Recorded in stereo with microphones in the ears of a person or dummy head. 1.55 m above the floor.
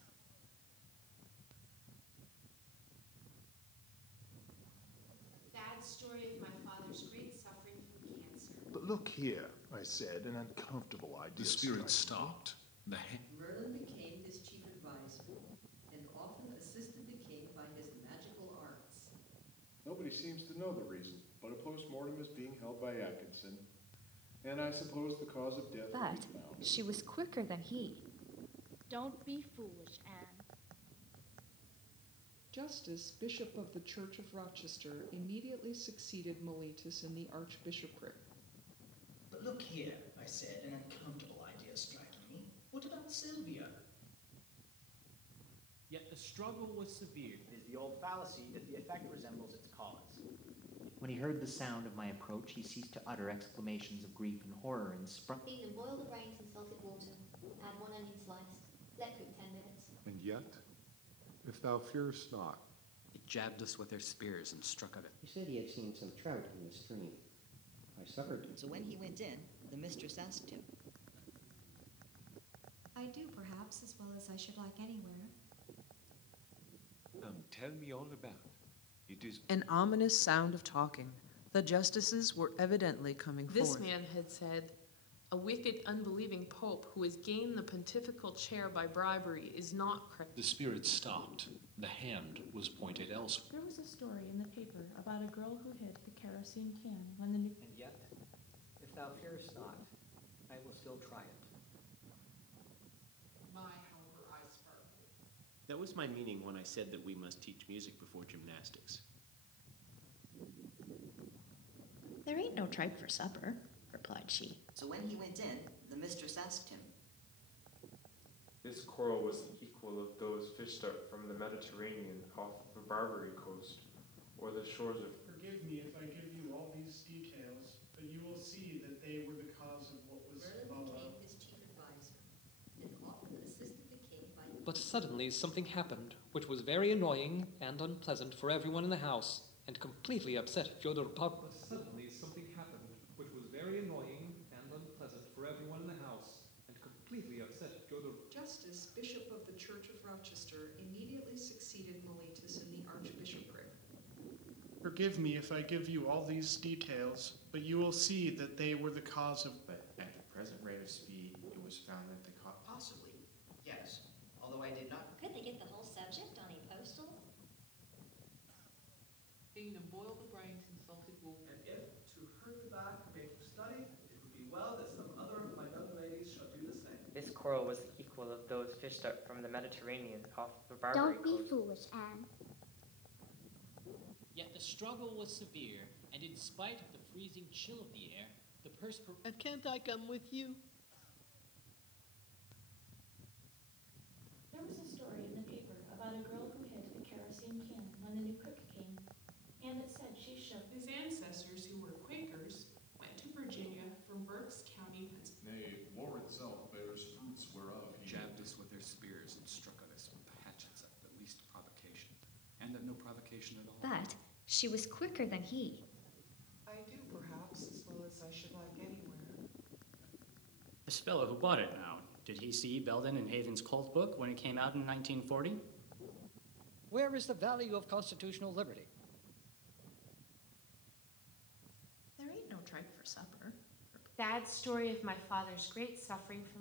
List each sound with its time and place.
5.5 s a woman speaking: 85° right, 4.5 m
8.7 s a man speaking: 15° left (ahead or behind), 0.8 m
11.4 s a man speaking: 65° left (ahead or behind), 1.6 m
13.3 s a woman speaking: 70° right (ahead or behind), 5 m
19.9 s a man speaking: 10° left (ahead or behind), 3.5 m
25.9 s a woman speaking: 20° right (ahead or behind), 0.9 m
28.9 s a woman speaking: 10° right (ahead or behind), 0.8 m
32.5 s a woman speaking: 25° right (ahead or behind), 1.0 m
39.3 s a man speaking: 55° left (ahead or behind), 6.5 m
45.9 s a man speaking: 60° right (ahead or behind), 1.0 m
47.5 s a man speaking: 20° right (ahead or behind), 2 m
51.0 s a man speaking: centre (ahead or behind), 1.1 m
55.5 s a woman speaking: 15° right (ahead or behind), 3.5 m
60.0 s a man speaking: 70° right (ahead or behind), 0.7 m
63.1 s a man speaking: 75° left (ahead or behind), 0.8 m
65.2 s a man speaking: 35° right (ahead or behind), 1.4 m
68.6 s a man speaking: 40° right (ahead or behind), 0.9 m
73.0 s a woman speaking: 75° right (ahead or behind), 1.3 m
77.2 s a man speaking: 5° right (ahead or behind), 1.1 m
79.5 s a woman speaking: 70° left (ahead or behind), 0.6 m
83.5 s a woman speaking: 85° left, 1.2 m
90.3 s a man speaking: 30° right (ahead or behind), 1.3 m
93.5 s a woman speaking: 75° left (ahead or behind), 1.0 m
97.6 s a man speaking: 10° left (ahead or behind), 2.5 m
103.5 s a woman speaking: 65° right (ahead or behind), 8.5 m
105.7 s a man speaking: 75° right (ahead or behind), 0.8 m
112.3 s a woman speaking: 40° left (ahead or behind), 1.0 m
114.8 s a man speaking: 75° right (ahead or behind), 3 m
118.6 s a man speaking: 20° left (ahead or behind), 2.5 m
125.3 s a man speaking: 50° right (ahead or behind), 7.5 m
130.3 s a woman speaking: 70° right (ahead or behind), 5.5 m
134.7 s a man speaking: 30° left (ahead or behind), 1.1 m
141.4 s a man speaking: 50° right (ahead or behind), 2 m
148.3 s a woman speaking: 80° right, 5 m
154.8 s a man speaking: 85° right, 1.5 m
159.7 s a man speaking: 80° right, 1.9 m
162.6 s a man speaking: 80° left, 6.5 m
165.1 s a woman speaking: 35° right (ahead or behind), 4 m
169.6 s a woman speaking: 10° right (ahead or behind), 3.5 m
171.4 s a woman speaking: 65° right (ahead or behind), 9 m
177.2 s a man speaking: 10° right (ahead or behind), 1.5 m
180.9 s a woman speaking: 65° left (ahead or behind), 0.6 m
184.3 s a man speaking: 30° right (ahead or behind), 1.7 m
189.2 s a man speaking: 30° left (ahead or behind), 0.6 m
194.5 s a woman speaking: 40° right (ahead or behind), 6 m
200.7 s a woman speaking: 70° right (ahead or behind), 6.5 m
205.4 s a man speaking: 15° left (ahead or behind), 6.5 m
207.9 s a man speaking: 70° right (ahead or behind), 2 m
213.8 s a woman speaking: 50° left (ahead or behind), 1.2 m
216.7 s a woman speaking: 15° right (ahead or behind), 5 m
220.9 s a man speaking: 75° right (ahead or behind), 1.3 m
226.9 s a man speaking: 45° right (ahead or behind), 0.7 m
232.2 s a woman speaking: 75° left (ahead or behind), 1.6 m
234.2 s a woman speaking: 10° left (ahead or behind), 2 m